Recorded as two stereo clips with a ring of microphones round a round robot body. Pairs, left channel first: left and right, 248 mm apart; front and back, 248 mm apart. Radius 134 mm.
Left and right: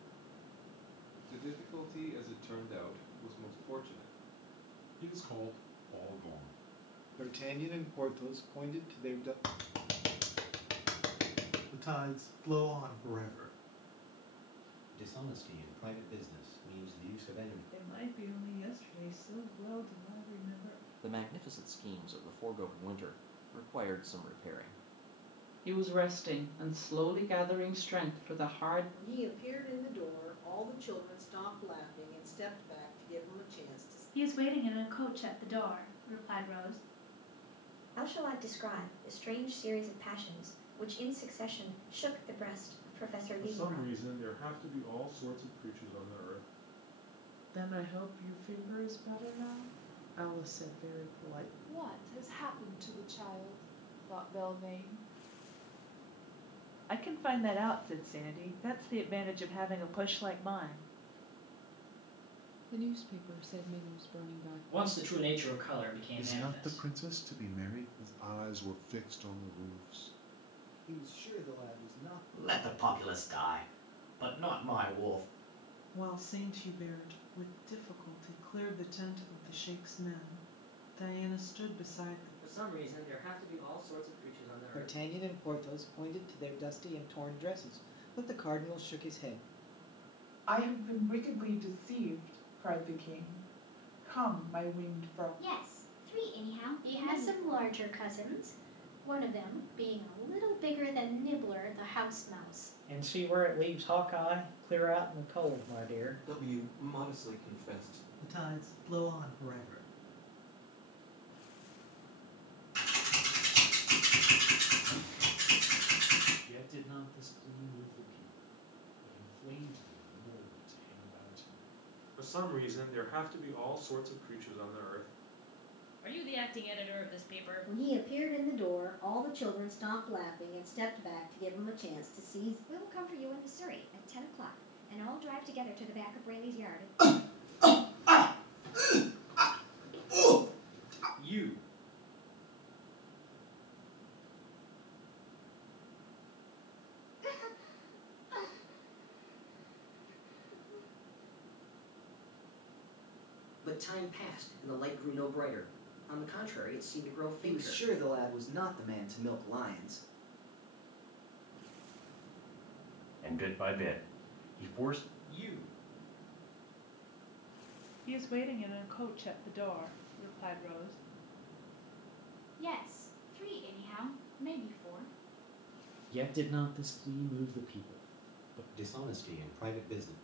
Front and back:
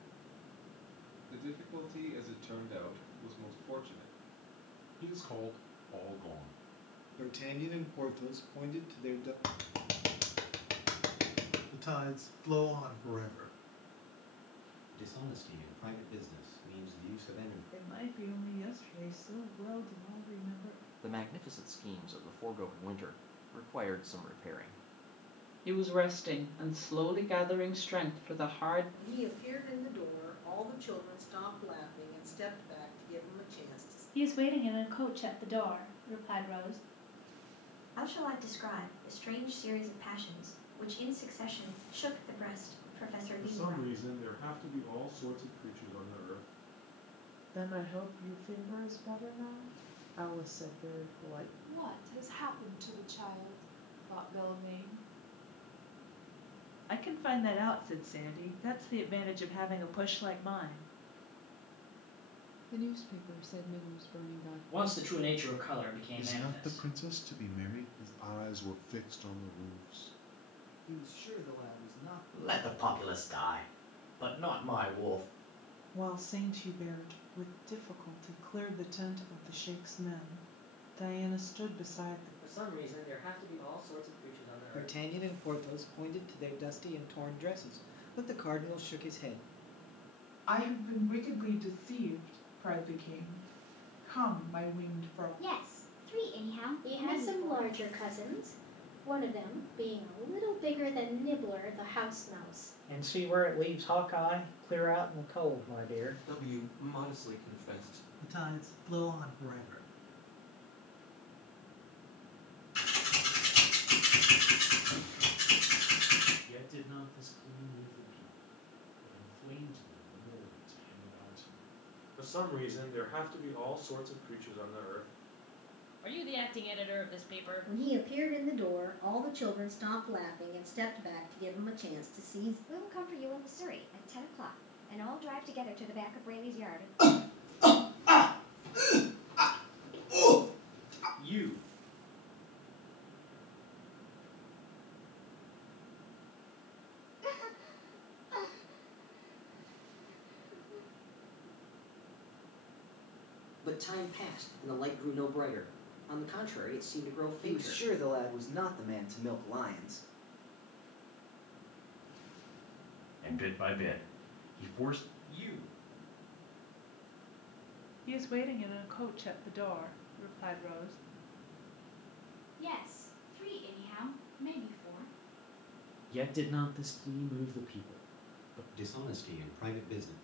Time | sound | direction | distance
1.3 | a man speaking | 160° right | 1.1 m
5.0 | a man speaking | 60° right | 2.5 m
7.2 | a man speaking | 10° right | 0.8 m
9.4 | a clap | 50° left | 0.7 m
11.7 | a man speaking | 10° right | 1.8 m
14.9 | a man speaking | 30° right | 3.5 m
17.7 | a woman speaking | 65° left | 0.9 m
21.0 | a man speaking | 100° right | 0.5 m
25.6 | a woman speaking | 95° right | 1.1 m
28.9 | a woman speaking | 25° left | 1.7 m
34.1 | a woman speaking | 60° left | 1.4 m
38.0 | a woman speaking | 30° right | 3.5 m
43.4 | a man speaking | 55° right | 3 m
47.5 | a woman speaking | 105° right | 0.8 m
51.6 | a woman speaking | straight behind | 0.9 m
56.9 | a woman speaking | 10° right | 0.9 m
62.7 | a woman speaking | 55° right | 0.6 m
64.7 | a man speaking | 85° right | 1.2 m
66.2 | a man speaking | 20° right | 0.6 m
68.0 | a man speaking | 50° right | 0.5 m
70.9 | a man speaking | 25° right | 3.5 m
72.3 | a man speaking | 75° right | 1.9 m
75.9 | a woman speaking | 75° left | 1.0 m
82.4 | a man speaking | 55° right | 2 m
84.7 | a man speaking | 25° left | 0.8 m
90.5 | a woman speaking | 10° right | 3.5 m
95.4 | a woman speaking | 80° left | 1.1 m
96.8 | a woman speaking | 105° right | 1.3 m
102.9 | a man speaking | 65° right | 1.0 m
106.3 | a man speaking | 15° right | 2.5 m
108.2 | a man speaking | 50° right | 4 m
112.8 | scissors | 45° right | 3.5 m
116.5 | a man speaking | 25° right | 3.5 m
122.2 | a man speaking | 70° right | 1.5 m
126.0 | a woman speaking | 55° left | 1.0 m
127.7 | a woman speaking | 155° left | 1.2 m
132.7 | a woman speaking | 80° right | 0.8 m
137.0 | a shout | 65° right | 2.5 m
141.2 | a man speaking | 50° right | 2 m
147.2 | a gasp | 65° left | 1.3 m
153.6 | a man speaking | 70° left | 1.8 m
157.4 | a man speaking | 65° right | 1.8 m
163.2 | a man speaking | 10° right | 3.5 m
165.3 | a man speaking | 20° left | 2 m
168.1 | a woman speaking | 40° left | 0.9 m
172.6 | a woman speaking | 5° left | 1.4 m
176.1 | a man speaking | 90° right | 0.6 m
178.7 | a man speaking | 15° right | 2 m